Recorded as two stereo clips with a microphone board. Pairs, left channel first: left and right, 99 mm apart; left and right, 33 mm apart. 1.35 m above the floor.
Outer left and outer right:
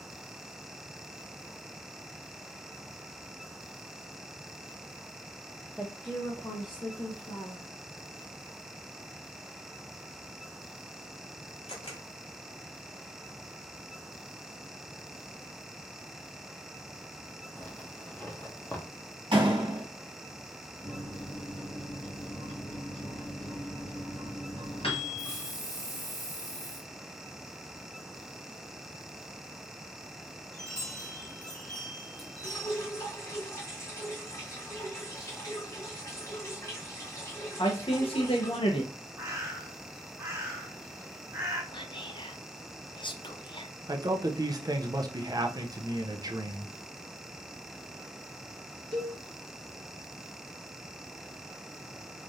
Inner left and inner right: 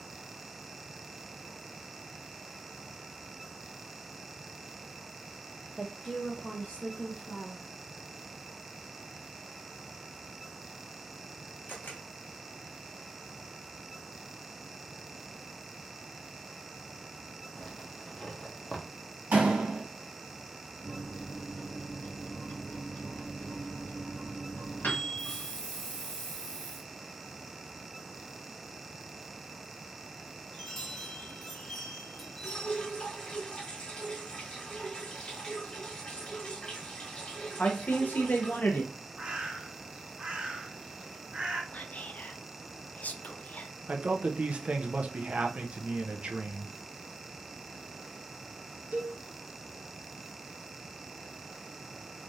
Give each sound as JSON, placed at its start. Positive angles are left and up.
{"t": 5.8, "sound": "a woman speaking", "side_deg": -10, "distance_m": 0.5}
{"t": 11.7, "sound": "a camera shutter", "side_deg": 75, "distance_m": 1.1}
{"t": 17.6, "sound": "a zipper", "side_deg": 15, "distance_m": 0.7}
{"t": 19.3, "sound": "a door slam", "side_deg": -60, "distance_m": 1.6}
{"t": 20.8, "sound": "a microwave", "side_deg": 75, "distance_m": 1.7}
{"t": 25.2, "sound": "a hiss", "side_deg": 40, "distance_m": 1.7}
{"t": 30.5, "sound": "a chime", "side_deg": 10, "distance_m": 1.1}
{"t": 32.4, "sound": "dripping", "side_deg": 35, "distance_m": 1.2}
{"t": 37.6, "sound": "a man speaking", "side_deg": 65, "distance_m": 0.8}
{"t": 39.2, "sound": "a bird", "side_deg": -35, "distance_m": 1.2}
{"t": 41.7, "sound": "whispering", "side_deg": 55, "distance_m": 0.5}
{"t": 43.9, "sound": "a man speaking", "side_deg": -40, "distance_m": 0.6}
{"t": 48.9, "sound": "a cowbell", "side_deg": -60, "distance_m": 0.8}